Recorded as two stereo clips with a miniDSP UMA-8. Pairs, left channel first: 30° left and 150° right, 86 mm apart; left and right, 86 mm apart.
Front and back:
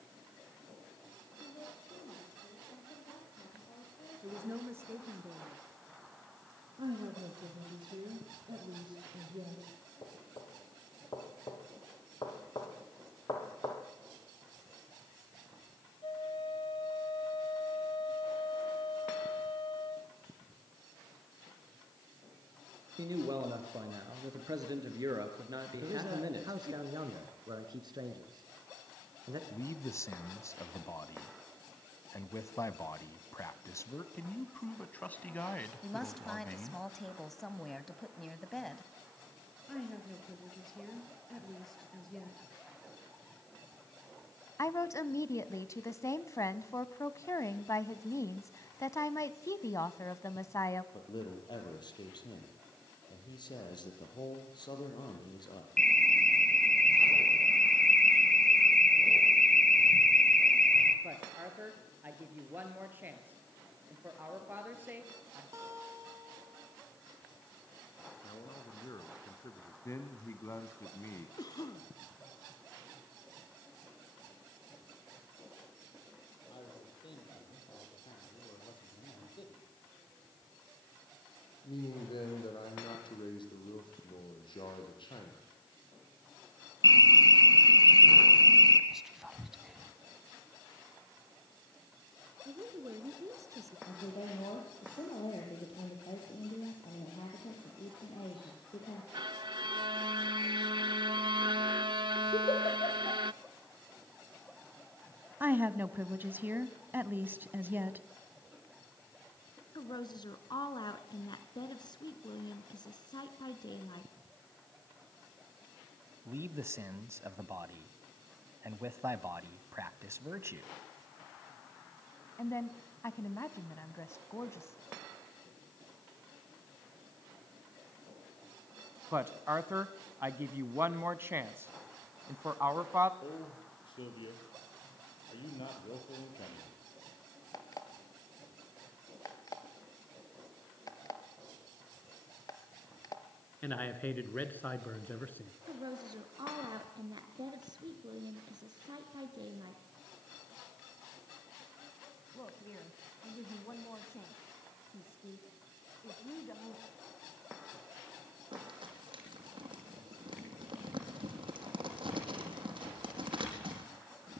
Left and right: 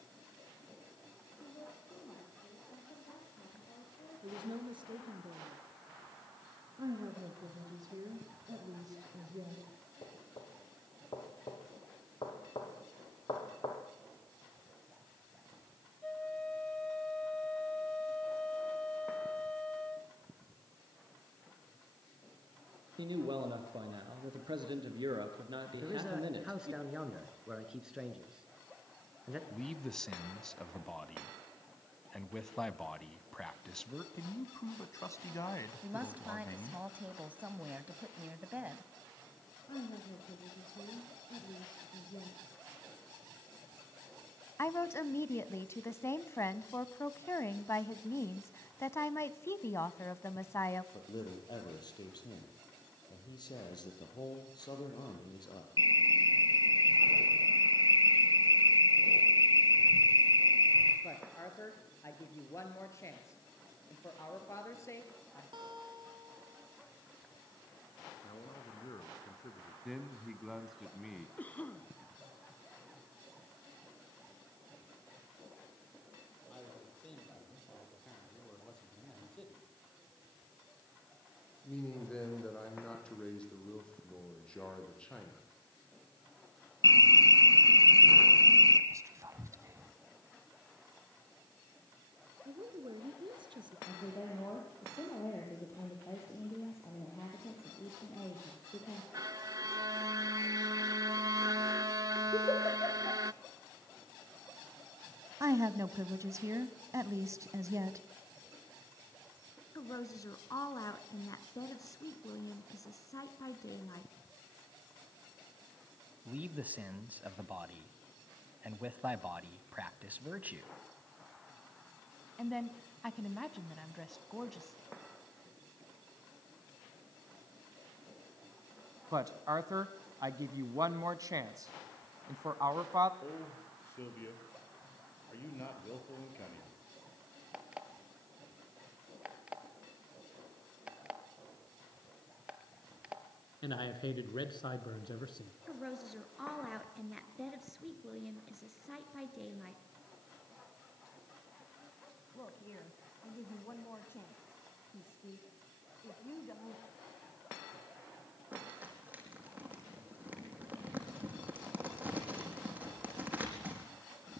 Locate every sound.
1.4 s a woman speaking: 65° left, 8 m
4.2 s a woman speaking: 90° right, 3 m
6.8 s a woman speaking: 130° right, 4.5 m
10.0 s knocking: 65° left, 5.5 m
16.0 s a flute: 10° left, 1.3 m
23.0 s a man speaking: 115° right, 4 m
25.7 s a man speaking: 170° right, 3.5 m
29.5 s a man speaking: 10° left, 1.4 m
34.1 s a man speaking: 85° left, 1.6 m
35.8 s a woman speaking: 50° right, 1.5 m
39.7 s a woman speaking: 115° left, 5 m
44.6 s a woman speaking: 50° left, 1.2 m
50.9 s a man speaking: 55° left, 6 m
55.8 s an alarm: 110° left, 4 m
61.0 s a woman speaking: 145° left, 4.5 m
65.5 s a guitar: 100° right, 3.5 m
68.2 s a man speaking: 60° left, 3 m
69.8 s a man speaking: 5° right, 1.6 m
71.4 s a cough: 25° left, 1.9 m
76.5 s a man speaking: 10° left, 7.5 m
81.6 s a man speaking: 10° left, 6.5 m
86.8 s an alarm: 55° left, 2.5 m
88.9 s whispering: 65° right, 1.7 m
92.5 s a woman speaking: 105° right, 2.5 m
93.9 s a woman speaking: 30° left, 6.5 m
99.1 s a violin: 135° right, 0.7 m
102.3 s a giggle: 35° left, 5 m
105.4 s a woman speaking: 100° right, 1.4 m
109.8 s a woman speaking: 45° left, 2.5 m
116.2 s a man speaking: 140° right, 1.2 m
122.4 s a woman speaking: straight ahead, 1.2 m
129.1 s a woman speaking: 105° right, 1.3 m
133.2 s a man speaking: 30° left, 4.5 m
137.5 s an alarm clock: 15° right, 2 m
143.6 s a man speaking: 95° left, 2.5 m
145.7 s a woman speaking: 175° right, 4 m
152.3 s a woman speaking: 55° left, 1.6 m
158.5 s crumpling: 160° right, 5.5 m